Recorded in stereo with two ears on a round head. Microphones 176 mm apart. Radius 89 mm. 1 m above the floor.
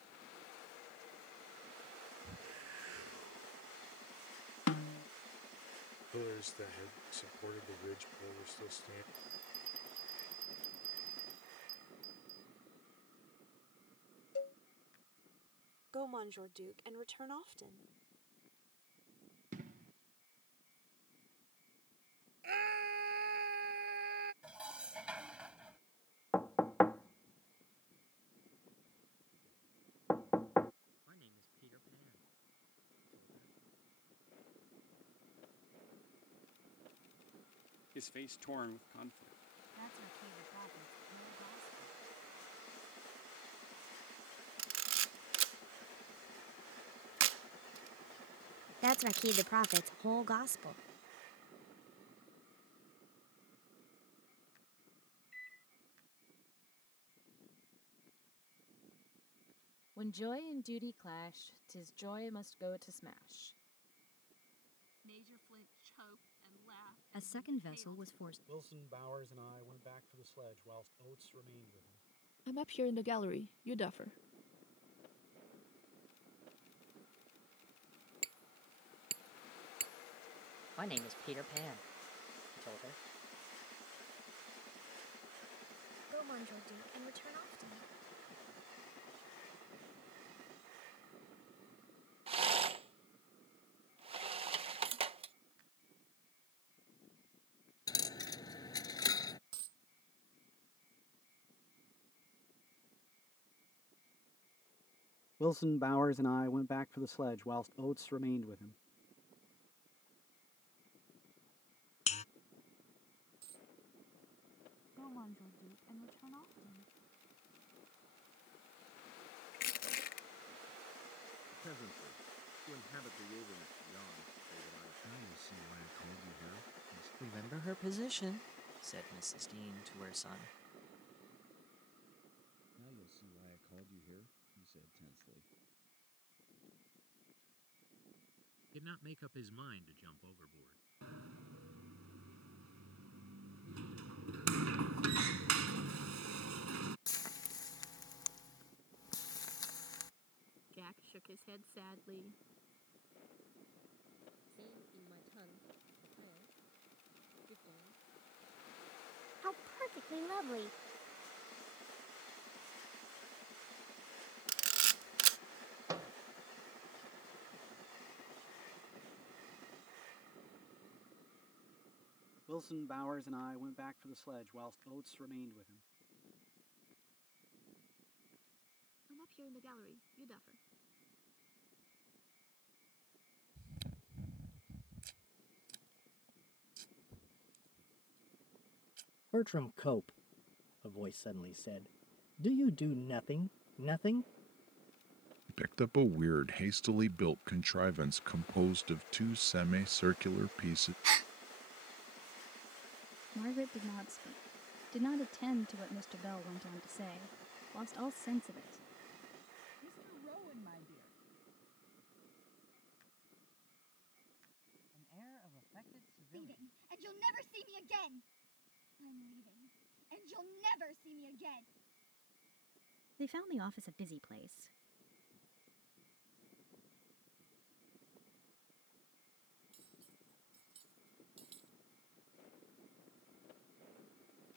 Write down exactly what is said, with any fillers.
Pillars that had supported the ridge pole were still standing. Go, Monsieur Duke, and return often. My name is Peter Pan. His face torn with conflict. That's our king of prophets, no gospel. That's Marquis the Prophet's whole gospel. When joy and duty clash, 'tis joy must go to smash. Major Flint choked and laughed. A second vessel was forced. Wilson, Bowers, and I went back for the sledge whilst Oates remained with him. I'm up here in the gallery. You duffer. My name is Peter Pan, he told her. Go, Monsieur Duke, and return often. Wilson, Bowers, and I went back for the sledge whilst Oates remained with him. Go, Monsieur Duke, and return often. Peasantry, who inhabit the wilderness beyond, say that I... I see why I called you here. Remember her position, said Missus Dean to her son. Now you'll see why I called you here, he said tensely. He did not make up his mind to jump overboard. Jack shook his head sadly. Same in my tongue. How perfectly lovely! Wilson, Bowers, and I went back for the sledge whilst Oates remained with him. I'm up here in the gallery. You duffer. Bertram Cope, a voice suddenly said. Do you do nothing? Nothing? He picked up a weird, hastily built contrivance composed of two semicircular pieces. Margaret did not speak, did not attend to what Mister Bell went on to say, lost all sense of it. Mister Rowan, my dear. An air of affected civility. Leaving, and you'll never see me again! I'm leaving, and you'll never see me again! They found the office a busy place.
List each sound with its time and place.
2.2 s a whoosh: 85° right
4.7 s a snare drum: 70° left (ahead or behind)
6.1 s a man speaking: 45° left (ahead or behind)
9.1 s a bell: 40° right (ahead or behind)
14.3 s a cowbell: 55° left (ahead or behind)
15.9 s a woman speaking: 30° right (ahead or behind)
19.5 s an explosion: 40° right (ahead or behind)
22.4 s a scream: 50° right (ahead or behind)
24.4 s dishes clattering: 5° right (ahead or behind)
26.3 s knocking: 5° left (ahead or behind)
31.1 s a man speaking: 85° right
38.0 s a man speaking: 45° left (ahead or behind)
39.8 s a woman speaking: 80° right
44.6 s a camera shutter: 75° right (ahead or behind)
48.8 s a woman speaking: 50° right (ahead or behind)
55.3 s a microwave: centre (ahead or behind)
60.0 s a woman speaking: 20° left (ahead or behind)
65.0 s a woman speaking: 85° right
67.1 s a woman speaking: 65° left (ahead or behind)
68.5 s a man speaking: 30° right (ahead or behind)
72.5 s a woman speaking: 35° left (ahead or behind)
78.2 s hammering: 30° right (ahead or behind)
80.8 s a man speaking: 5° left (ahead or behind)
86.1 s a woman speaking: 45° right (ahead or behind)
92.3 s a rattle: 30° right (ahead or behind)
97.9 s a dropped coin: 20° left (ahead or behind)
99.5 s a dropped coin: 80° right
105.4 s a man speaking: 15° left (ahead or behind)
112.1 s a buzzer: 35° left (ahead or behind)
113.4 s a dropped coin: 50° right (ahead or behind)
115.0 s a woman speaking: 10° left (ahead or behind)
119.5 s crushing: 45° left (ahead or behind)
121.5 s a man speaking: 15° left (ahead or behind)
125.0 s a man speaking: 55° right (ahead or behind)
127.2 s a man speaking: centre (ahead or behind)
132.8 s a man speaking: 30° right (ahead or behind)
138.7 s a man speaking: 70° right (ahead or behind)
141.0 s a sliding door: 85° right
147.1 s frying: 20° left (ahead or behind)
150.7 s a woman speaking: 10° right (ahead or behind)
154.5 s a woman speaking: 20° right (ahead or behind)
159.4 s a woman speaking: 10° right (ahead or behind)
164.5 s a camera shutter: 80° right
165.9 s a microwave: 20° right (ahead or behind)
172.5 s a man speaking: 5° right (ahead or behind)
179.1 s a woman speaking: 5° right (ahead or behind)
183.6 s chewing: 45° right (ahead or behind)
189.3 s a man speaking: 25° left (ahead or behind)
195.5 s a man speaking: 50° right (ahead or behind)
201.0 s a gasp: 75° right (ahead or behind)
203.3 s a woman speaking: 5° right (ahead or behind)
209.8 s a woman speaking: 45° right (ahead or behind)
214.9 s a man speaking: centre (ahead or behind)
216.3 s a shout: 45° right (ahead or behind)
223.2 s a woman speaking: 60° right (ahead or behind)
229.7 s cutlery clinking: 30° right (ahead or behind)